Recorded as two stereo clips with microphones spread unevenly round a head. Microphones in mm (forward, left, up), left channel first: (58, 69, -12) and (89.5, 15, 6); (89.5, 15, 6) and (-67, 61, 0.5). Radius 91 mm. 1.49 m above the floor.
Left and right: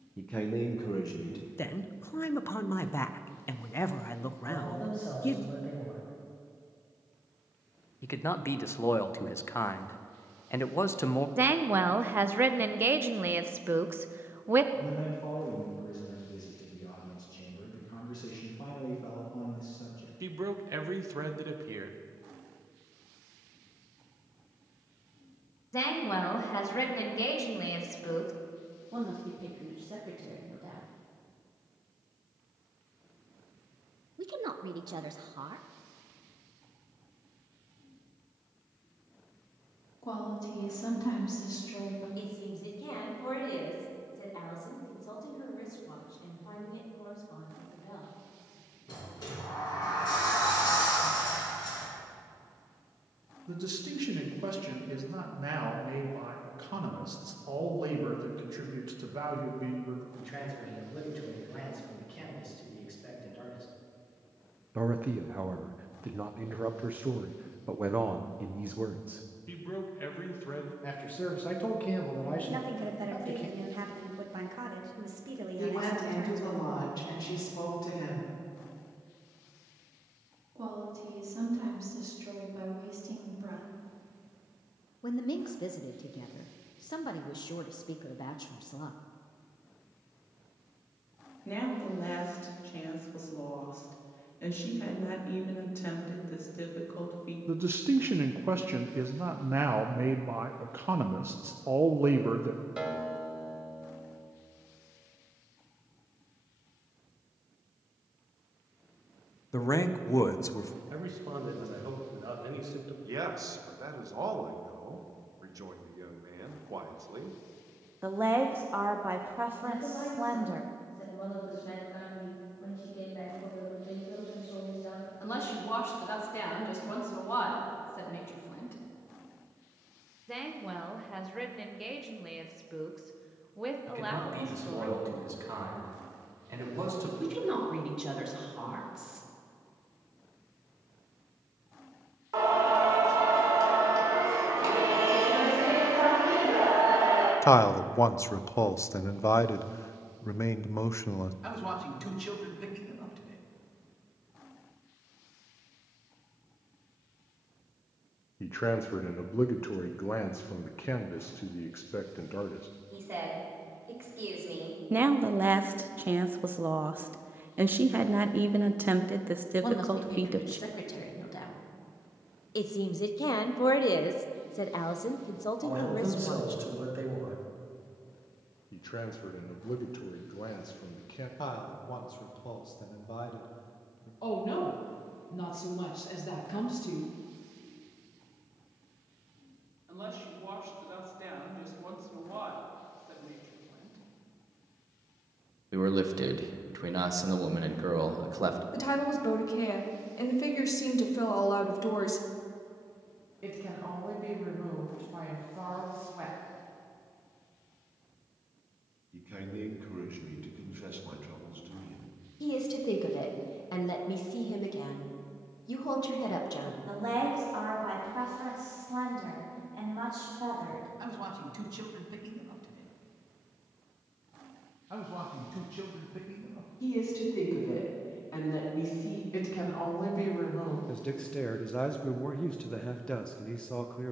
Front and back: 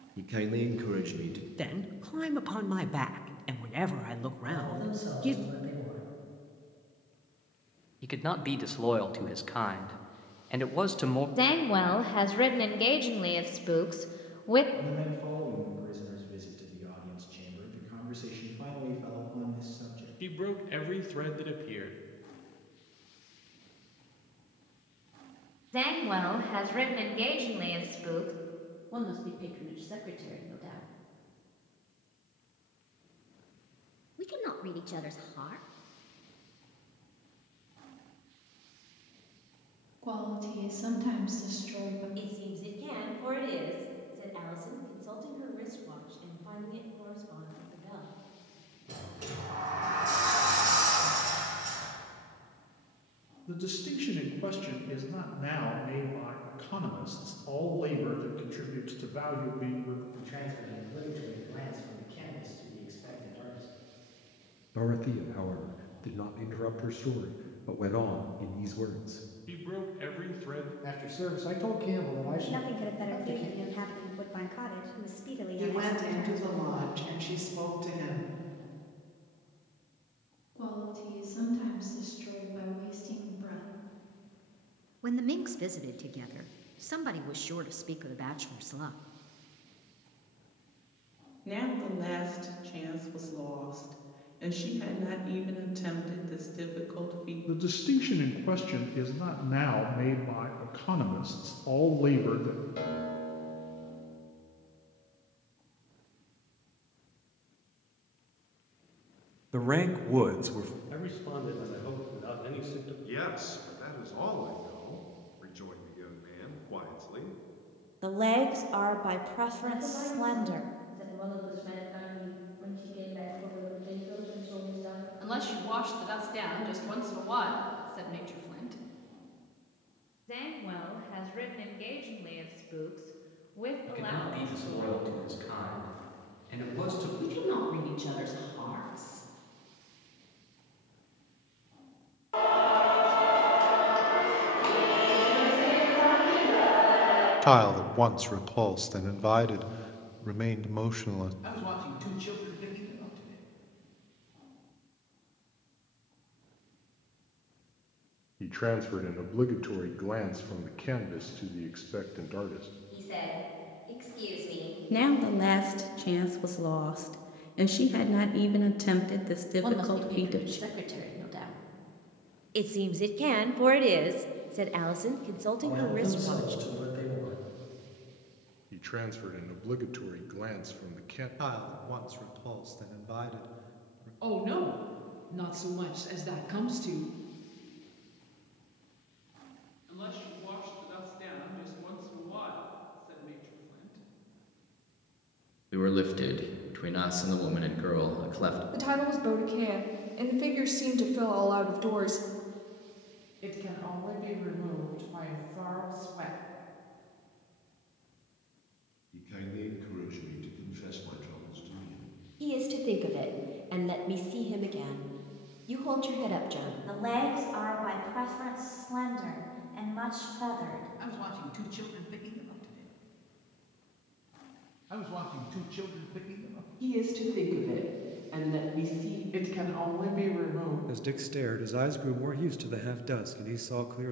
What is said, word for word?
He kindly encouraged me to Then climb upon my back, and whenever I look round, give He could not be disloyal to his kind, and it was to more Zangwill has written engagingly of spooks, with On the night following the prisoner's visit to the audience chamber, the conversation finally fell upon this subject. He broke every thread that appeared. Zangwill has written engagingly of spooks. One must be patronage secretary, no doubt. We cannot read each other's heart. Quality is sometimes destroyed by It seems it can, for it is, said Allison, consulting her wristwatch and finding it corresponds with the bell. The distinction in question is not now made by economists. All labor that contributes to value being re- He transferred an obligatory glance from the canvas to the expectant artist. Dorothea, however, did not interrupt her story, but went on in these words. He broke every thread. After service, I told Campbell that I should... Nothing could have better pleased the inhabitant of Woodbine Cottage, who was speedily He on went excellent into terms the with lodge, and she spoke to him. Quality is sometimes destroyed by wasting breath. When the Minks visited together, somebody was sure to speak of the bachelor's luck. Now the last chance was lost, and she had not even attempted this difficult feat. The distinction in question is not now made by economists. All labor that The rank woods were... I responded that I hoped without any symptom. Yes, but that is all I know, rejoined the young man quietly. The legs are by preference slender, said one of the Smith family when she came back for the potatoes and saw Miss Duncan. Unless you wash the dust down just once in a while, said Major Flint. Zangwill has written engagingly of spooks, with he could not be disloyal to his kind, and it was to... We cannot read each other's hearts. Kyle, at once repulsed and invited, remained motionless. I was watching two children picking them up today. He transferred an obligatory glance from the canvas to the expectant artist. He said, "Excuse me." Now the last chance was lost, and she had not even attempted this difficult feat of... secretary, no doubt. It seems it can, for it is, said Allison, consulting her wristwatch. Help themselves to what they want. He transferred an obligatory glance from the canvas. Kyle, at once repulsed and invited. Oh, no, not so much as that comes to. Unless you wash the dust down just once in a while, said Major Flint. We were lifted, between us and the woman and girl, a cleft. The title was Baudelaire, and the figures seemed to fill all out of doors. It can only be removed by a thorough sweat. He kindly encouraged me to confess my troubles to him. He is to think of it, and let me see him again. You hold your head up, Joan. The legs are by preference slender and much feathered. I was watching two children picking them up today. I was watching two children picking them up. He is to think of it, and let me see. It can only be removed. As Dick stared, his eyes grew more used to the half-dusk, and he saw clearly.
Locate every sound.
0.2 s a man speaking: 150° right, 0.6 m; by 1.5 s 160° left, 1.2 m
1.6 s a woman speaking: 80° left, 0.6 m
4.4 s a man speaking: 160° right, 3.5 m
8.0 s a man speaking: 65° left, 0.7 m
11.4 s a woman speaking: 70° right, 0.5 m
14.7 s a man speaking: 140° left, 2 m
20.2 s a man speaking: 60° right, 0.8 m
25.7 s a woman speaking: 85° left, 1.9 m
28.9 s a woman speaking: 120° right, 1.1 m
34.2 s a woman speaking: 55° right, 0.5 m
40.0 s a woman speaking: 125° left, 3 m
42.2 s a woman speaking: 110° left, 3.5 m
48.9 s a sliding door: 120° left, 3.5 m
53.5 s a man speaking: 75° right, 1.6 m
60.1 s a man speaking: 55° left, 5.5 m
64.8 s a man speaking: straight ahead, 0.7 m
69.5 s a man speaking: 65° left, 1.3 m
70.8 s a man speaking: 55° left, 1.5 m
72.5 s a woman speaking: 85° right, 1.3 m
75.6 s a woman speaking: 125° left, 3.5 m
80.5 s a woman speaking: 35° right, 3 m
85.0 s a woman speaking: 155° left, 0.6 m
91.5 s a woman speaking: 70° left, 3 m
97.5 s a man speaking: 5° right, 0.6 m
102.8 s a guitar: 5° left, 2.5 m
109.5 s a man speaking: 85° left, 0.7 m
110.9 s a man speaking: 75° right, 1.4 m
113.0 s a man speaking: 35° right, 1.3 m
118.0 s a woman speaking: 140° right, 0.6 m
119.6 s a woman speaking: 90° left, 4 m
125.2 s a woman speaking: 75° left, 3 m
130.3 s a woman speaking: 30° left, 1.0 m
133.9 s a man speaking: 30° right, 4.5 m
137.2 s a woman speaking: 15° left, 4.5 m
142.3 s singing: 80° right, 3 m
147.4 s a man speaking: 70° left, 0.5 m
151.4 s a man speaking: 25° left, 3.5 m
158.4 s a man speaking: 65° left, 0.6 m
162.9 s a woman speaking: 15° right, 5 m
164.9 s a woman speaking: 25° right, 0.6 m
169.6 s a woman speaking: 100° left, 1.8 m
172.6 s a woman speaking: 125° left, 0.6 m
175.6 s a man speaking: 15° right, 3.5 m
178.7 s a man speaking: 155° left, 0.7 m
181.4 s a man speaking: 155° left, 0.9 m
184.2 s a woman speaking: 145° left, 1.6 m
189.9 s a woman speaking: 25° right, 3.5 m
195.7 s a man speaking: 45° right, 1.0 m
198.7 s a woman speaking: 95° left, 1.5 m
203.4 s a woman speaking: 135° right, 2.5 m
209.1 s a man speaking: straight ahead, 2.5 m
212.4 s a woman speaking: 110° left, 1.4 m
216.9 s a woman speaking: 110° right, 3 m
221.0 s a man speaking: 65° right, 2 m
224.9 s a man speaking: 130° right, 0.9 m
226.8 s a woman speaking: 105° left, 3 m
229.3 s a woman speaking: 85° left, 4.5 m
230.9 s a man speaking: 170° right, 0.5 m